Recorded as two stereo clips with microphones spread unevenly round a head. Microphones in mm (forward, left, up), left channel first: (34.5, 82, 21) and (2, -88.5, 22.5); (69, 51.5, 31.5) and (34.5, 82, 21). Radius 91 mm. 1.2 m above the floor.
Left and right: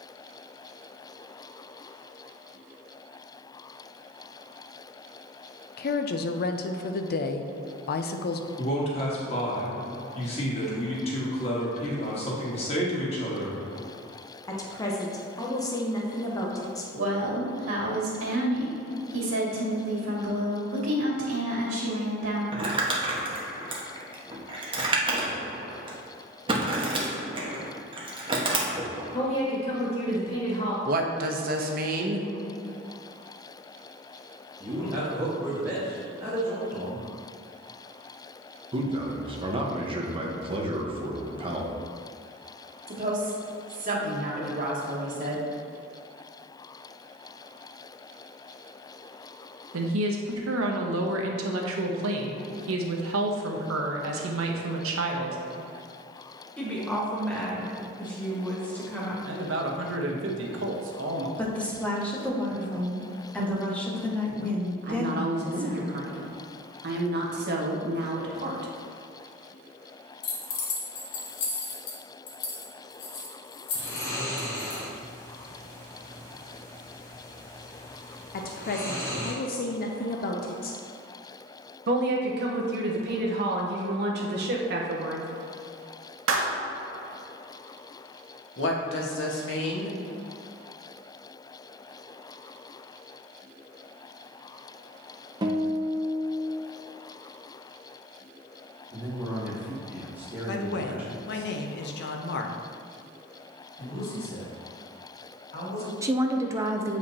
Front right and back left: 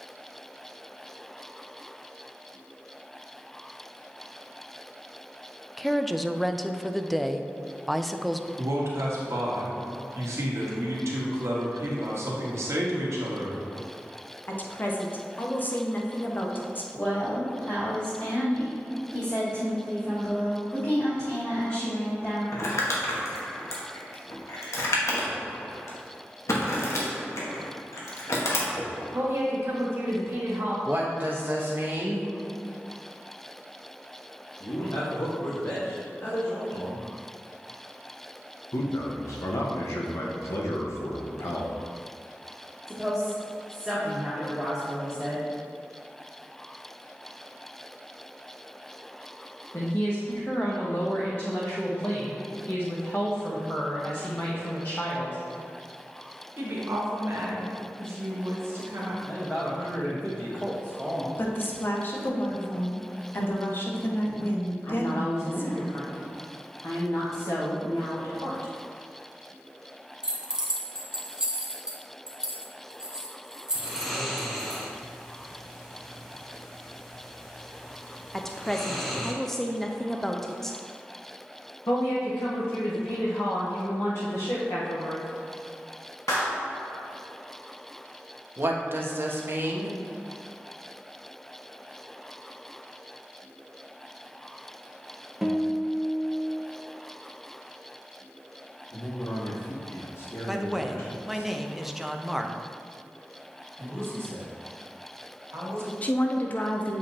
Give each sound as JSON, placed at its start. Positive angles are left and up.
{"t": 5.8, "sound": "a woman speaking", "azimuth_deg": 55, "distance_m": 0.6}
{"t": 8.6, "sound": "a man speaking", "azimuth_deg": 140, "distance_m": 1.5}
{"t": 14.5, "sound": "a woman speaking", "azimuth_deg": 10, "distance_m": 0.9}
{"t": 16.9, "sound": "a woman speaking", "azimuth_deg": -110, "distance_m": 2.0}
{"t": 22.5, "sound": "crumpling", "azimuth_deg": -40, "distance_m": 1.3}
{"t": 29.1, "sound": "a woman speaking", "azimuth_deg": 135, "distance_m": 2.0}
{"t": 30.9, "sound": "a woman speaking", "azimuth_deg": -145, "distance_m": 0.8}
{"t": 34.6, "sound": "a man speaking", "azimuth_deg": -25, "distance_m": 1.5}
{"t": 38.7, "sound": "a man speaking", "azimuth_deg": -40, "distance_m": 1.1}
{"t": 42.9, "sound": "a woman speaking", "azimuth_deg": -140, "distance_m": 1.2}
{"t": 49.7, "sound": "a woman speaking", "azimuth_deg": -115, "distance_m": 0.9}
{"t": 56.6, "sound": "a woman speaking", "azimuth_deg": 160, "distance_m": 1.4}
{"t": 59.2, "sound": "a man speaking", "azimuth_deg": -120, "distance_m": 1.0}
{"t": 61.4, "sound": "a woman speaking", "azimuth_deg": -5, "distance_m": 1.5}
{"t": 64.8, "sound": "a woman speaking", "azimuth_deg": -75, "distance_m": 1.4}
{"t": 70.2, "sound": "keys jangling", "azimuth_deg": 60, "distance_m": 1.4}
{"t": 73.8, "sound": "snoring", "azimuth_deg": 20, "distance_m": 1.1}
{"t": 78.3, "sound": "a woman speaking", "azimuth_deg": 45, "distance_m": 0.6}
{"t": 81.9, "sound": "a woman speaking", "azimuth_deg": -85, "distance_m": 0.9}
{"t": 86.3, "sound": "a clap", "azimuth_deg": -95, "distance_m": 1.2}
{"t": 88.6, "sound": "a woman speaking", "azimuth_deg": 105, "distance_m": 1.3}
{"t": 95.4, "sound": "a guitar", "azimuth_deg": -155, "distance_m": 0.7}
{"t": 98.9, "sound": "a man speaking", "azimuth_deg": -20, "distance_m": 2.0}
{"t": 100.5, "sound": "a man speaking", "azimuth_deg": 55, "distance_m": 0.8}
{"t": 103.8, "sound": "a man speaking", "azimuth_deg": 120, "distance_m": 2.5}
{"t": 106.0, "sound": "a woman speaking", "azimuth_deg": -65, "distance_m": 0.5}